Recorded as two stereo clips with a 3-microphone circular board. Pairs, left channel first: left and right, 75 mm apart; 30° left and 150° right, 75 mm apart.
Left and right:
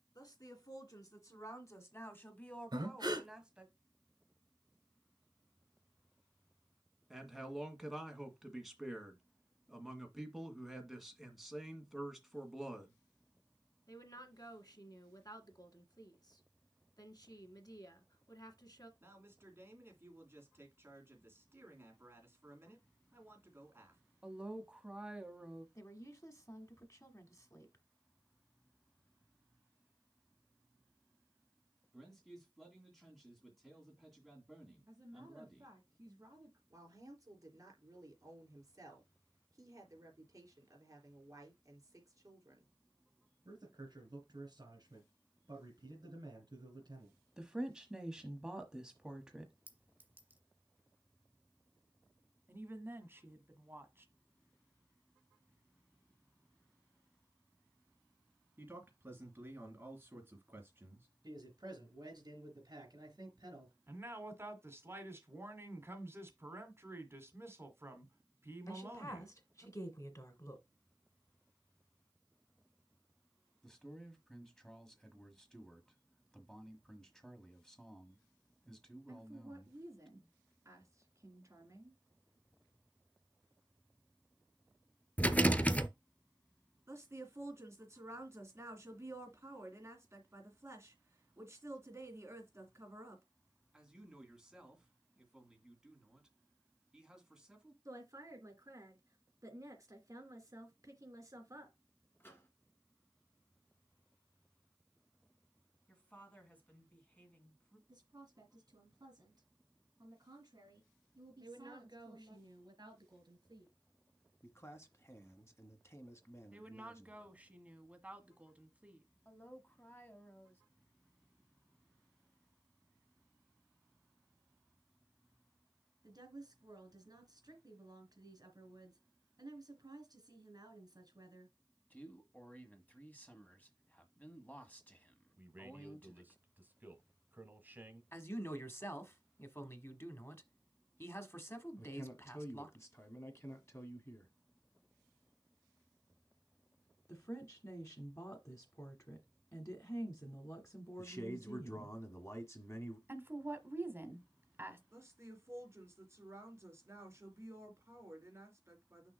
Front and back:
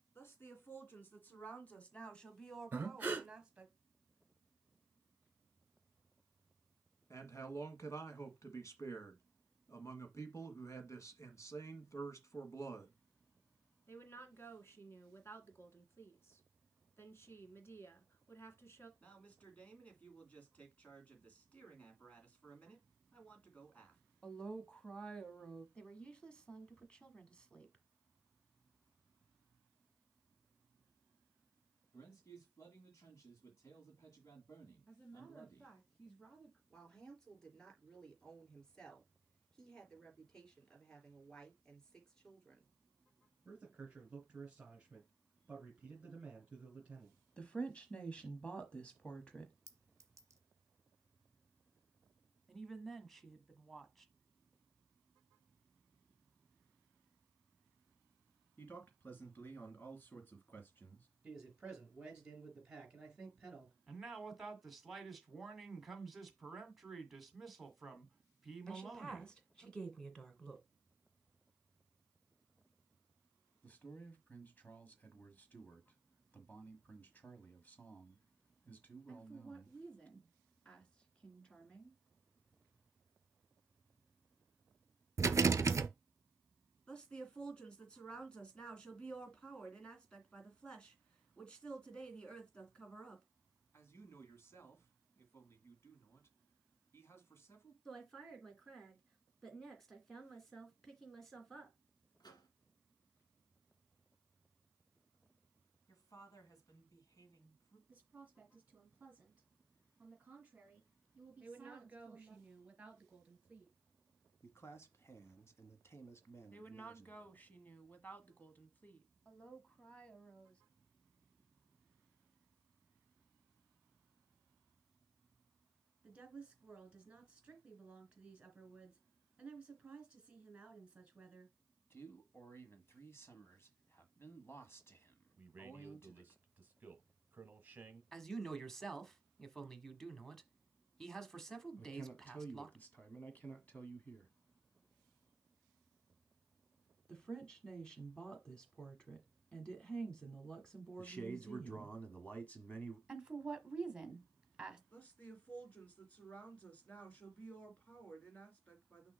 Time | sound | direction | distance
0.1 | a woman speaking | 80° left | 2.5 m
2.7 | breathing | 85° right | 1.6 m
7.1 | a man speaking | straight ahead | 1.6 m
13.9 | a woman speaking | 80° left | 1.9 m
19.0 | a man speaking | 40° right | 2.5 m
24.2 | a woman speaking | 30° right | 1.0 m
25.8 | a woman speaking | 100° left | 1.3 m
31.9 | a man speaking | straight ahead | 2 m
34.9 | a woman speaking | 50° right | 2.0 m
36.7 | a woman speaking | 50° right | 3.5 m
43.5 | a man speaking | 75° right | 3 m
47.4 | a woman speaking | 20° right | 1.1 m
49.7 | a clink | 140° right | 1.0 m
52.5 | a woman speaking | 55° right | 1.2 m
58.6 | a man speaking | 30° right | 3 m
61.2 | a man speaking | 70° right | 3.5 m
63.9 | a man speaking | 65° right | 1.9 m
68.7 | a woman speaking | 105° left | 1.9 m
73.6 | a man speaking | 20° left | 1.5 m
79.1 | a woman speaking | 50° right | 2.5 m
85.2 | a rattle | 160° left | 0.6 m
86.9 | a woman speaking | 45° right | 2.5 m
93.7 | a man speaking | 10° right | 2 m
97.8 | a woman speaking | 55° right | 3 m
102.2 | a microwave | 35° left | 1.7 m
105.9 | a woman speaking | 25° left | 2.5 m
107.9 | a woman speaking | 80° right | 2.5 m
111.4 | a woman speaking | 75° right | 3 m
114.4 | a man speaking | 60° left | 1.2 m
116.5 | a woman speaking | 25° right | 1.2 m
119.2 | a woman speaking | 85° left | 1.0 m
126.0 | a woman speaking | 80° right | 3 m
131.9 | a man speaking | 45° left | 1.4 m
135.4 | a man speaking | 120° right | 1.2 m
138.1 | a man speaking | 110° left | 1.1 m
141.8 | a man speaking | 85° left | 1.6 m
147.1 | a woman speaking | 105° left | 1.3 m
151.0 | a man speaking | 90° left | 1.5 m
153.1 | a woman speaking | 85° right | 1.2 m
154.9 | a woman speaking | 40° right | 3 m